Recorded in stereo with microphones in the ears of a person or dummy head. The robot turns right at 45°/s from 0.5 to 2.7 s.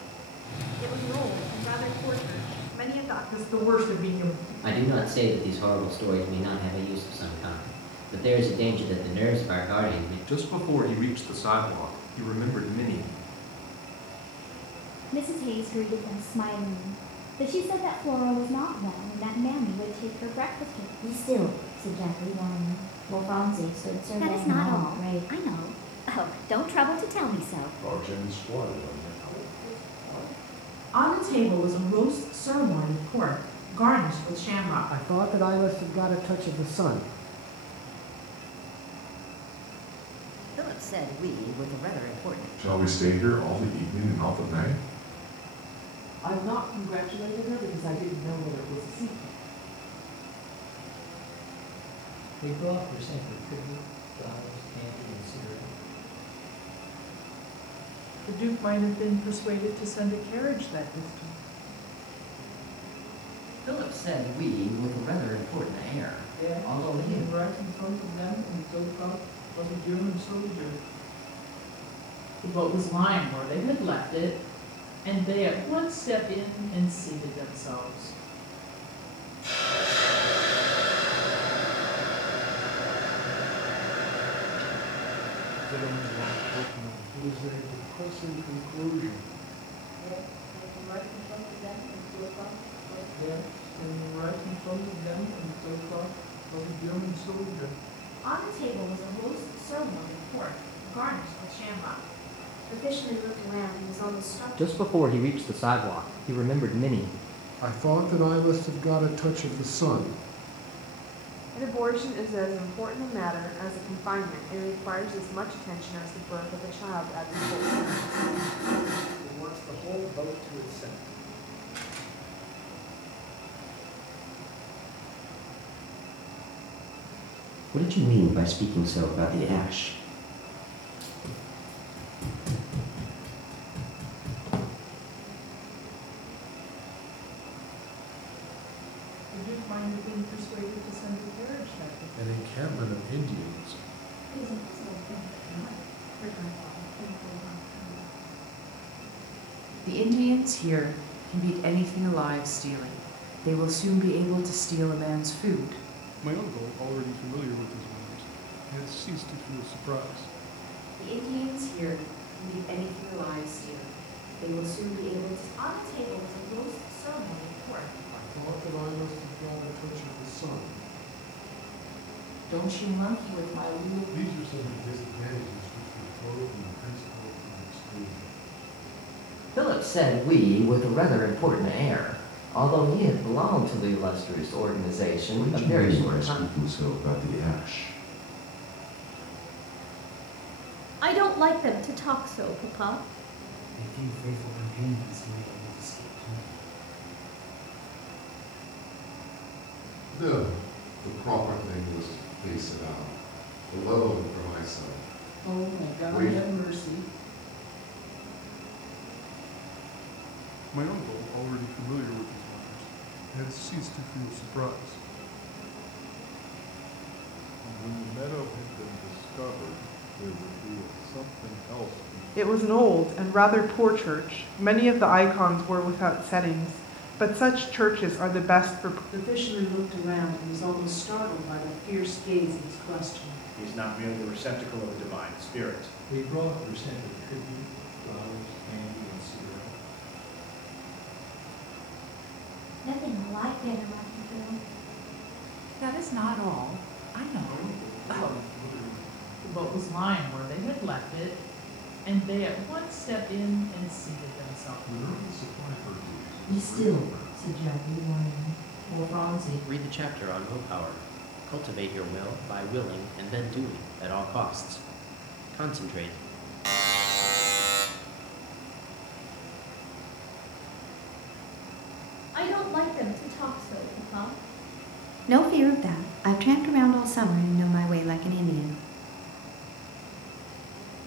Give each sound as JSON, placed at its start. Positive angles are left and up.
{"t": 0.8, "sound": "a woman speaking", "azimuth_deg": -5, "distance_m": 1.3}
{"t": 3.3, "sound": "a woman speaking", "side_deg": 80, "distance_m": 2.5}
{"t": 4.6, "sound": "a man speaking", "side_deg": -75, "distance_m": 2.0}
{"t": 10.3, "sound": "a man speaking", "side_deg": 80, "distance_m": 1.7}
{"t": 15.1, "sound": "a woman speaking", "side_deg": 35, "distance_m": 0.7}
{"t": 21.0, "sound": "a woman speaking", "side_deg": 5, "distance_m": 1.3}
{"t": 24.2, "sound": "a woman speaking", "side_deg": 35, "distance_m": 0.8}
{"t": 27.8, "sound": "a man speaking", "side_deg": 20, "distance_m": 1.5}
{"t": 29.2, "sound": "a man speaking", "side_deg": 85, "distance_m": 2.0}
{"t": 30.9, "sound": "a woman speaking", "side_deg": -85, "distance_m": 2.0}
{"t": 34.9, "sound": "a man speaking", "side_deg": -75, "distance_m": 0.7}
{"t": 40.6, "sound": "a woman speaking", "side_deg": -60, "distance_m": 0.8}
{"t": 42.6, "sound": "a man speaking", "side_deg": -55, "distance_m": 2.0}
{"t": 46.2, "sound": "a woman speaking", "side_deg": 5, "distance_m": 2.5}
{"t": 52.4, "sound": "a man speaking", "side_deg": 70, "distance_m": 1.9}
{"t": 58.3, "sound": "a woman speaking", "side_deg": 50, "distance_m": 1.0}
{"t": 63.7, "sound": "a woman speaking", "side_deg": -60, "distance_m": 2.0}
{"t": 66.3, "sound": "a woman speaking", "side_deg": 85, "distance_m": 3.5}
{"t": 72.4, "sound": "a woman speaking", "side_deg": 45, "distance_m": 2.5}
{"t": 79.4, "sound": "a hiss", "side_deg": 55, "distance_m": 3.5}
{"t": 85.7, "sound": "a man speaking", "side_deg": -10, "distance_m": 1.1}
{"t": 87.1, "sound": "a man speaking", "side_deg": -25, "distance_m": 1.4}
{"t": 90.0, "sound": "a woman speaking", "side_deg": -10, "distance_m": 3.0}
{"t": 93.2, "sound": "a woman speaking", "side_deg": 80, "distance_m": 1.9}
{"t": 98.2, "sound": "a woman speaking", "side_deg": 85, "distance_m": 3.0}
{"t": 102.7, "sound": "a woman speaking", "side_deg": 90, "distance_m": 4.0}
{"t": 104.6, "sound": "a man speaking", "side_deg": -5, "distance_m": 0.6}
{"t": 107.6, "sound": "a man speaking", "side_deg": -80, "distance_m": 1.2}
{"t": 111.5, "sound": "a woman speaking", "side_deg": 5, "distance_m": 1.4}
{"t": 117.3, "sound": "sawing", "side_deg": 80, "distance_m": 4.5}
{"t": 119.2, "sound": "a man speaking", "side_deg": 0, "distance_m": 2.5}
{"t": 121.7, "sound": "a camera shutter", "side_deg": -65, "distance_m": 1.9}
{"t": 127.7, "sound": "a man speaking", "side_deg": -35, "distance_m": 1.2}
{"t": 131.0, "sound": "tape being pulled", "side_deg": -45, "distance_m": 3.0}
{"t": 134.5, "sound": "a drawer", "side_deg": 20, "distance_m": 0.8}
{"t": 139.3, "sound": "a woman speaking", "side_deg": -40, "distance_m": 1.3}
{"t": 142.2, "sound": "a man speaking", "side_deg": -60, "distance_m": 1.3}
{"t": 144.3, "sound": "a woman speaking", "side_deg": 15, "distance_m": 4.0}
{"t": 149.9, "sound": "a woman speaking", "side_deg": -80, "distance_m": 1.3}
{"t": 156.2, "sound": "a man speaking", "side_deg": -40, "distance_m": 0.8}
{"t": 161.0, "sound": "a woman speaking", "side_deg": -35, "distance_m": 3.5}
{"t": 165.6, "sound": "a woman speaking", "side_deg": 75, "distance_m": 2.5}
{"t": 168.1, "sound": "a man speaking", "side_deg": -75, "distance_m": 2.0}
{"t": 172.5, "sound": "a woman speaking", "side_deg": 85, "distance_m": 4.0}
{"t": 174.1, "sound": "a man speaking", "side_deg": 70, "distance_m": 4.5}
{"t": 179.6, "sound": "a woman speaking", "side_deg": 15, "distance_m": 1.8}
{"t": 185.4, "sound": "a man speaking", "side_deg": 70, "distance_m": 3.0}
{"t": 191.0, "sound": "a woman speaking", "side_deg": -60, "distance_m": 0.8}
{"t": 193.8, "sound": "a man speaking", "side_deg": -70, "distance_m": 3.5}
{"t": 200.1, "sound": "a man speaking", "side_deg": 75, "distance_m": 4.0}
{"t": 205.4, "sound": "a woman speaking", "side_deg": 80, "distance_m": 3.5}
{"t": 210.7, "sound": "a man speaking", "side_deg": 65, "distance_m": 0.9}
{"t": 217.6, "sound": "a man speaking", "side_deg": 20, "distance_m": 1.2}
{"t": 222.4, "sound": "a woman speaking", "side_deg": 10, "distance_m": 0.9}
{"t": 229.1, "sound": "a woman speaking", "side_deg": 45, "distance_m": 4.0}
{"t": 233.6, "sound": "a man speaking", "side_deg": 0, "distance_m": 2.5}
{"t": 236.1, "sound": "a man speaking", "side_deg": 85, "distance_m": 3.5}
{"t": 242.8, "sound": "a woman speaking", "side_deg": 20, "distance_m": 3.0}
{"t": 245.8, "sound": "a woman speaking", "side_deg": -45, "distance_m": 1.0}
{"t": 247.5, "sound": "a man speaking", "side_deg": 70, "distance_m": 3.0}
{"t": 249.4, "sound": "a woman speaking", "side_deg": 10, "distance_m": 1.9}
{"t": 254.9, "sound": "a man speaking", "side_deg": 65, "distance_m": 1.2}
{"t": 256.5, "sound": "a woman speaking", "side_deg": 80, "distance_m": 2.5}
{"t": 259.7, "sound": "a man speaking", "side_deg": -35, "distance_m": 1.1}
{"t": 266.6, "sound": "a buzzer", "side_deg": -20, "distance_m": 0.6}
{"t": 272.3, "sound": "a woman speaking", "side_deg": 40, "distance_m": 1.5}
{"t": 275.3, "sound": "a woman speaking", "side_deg": -55, "distance_m": 1.0}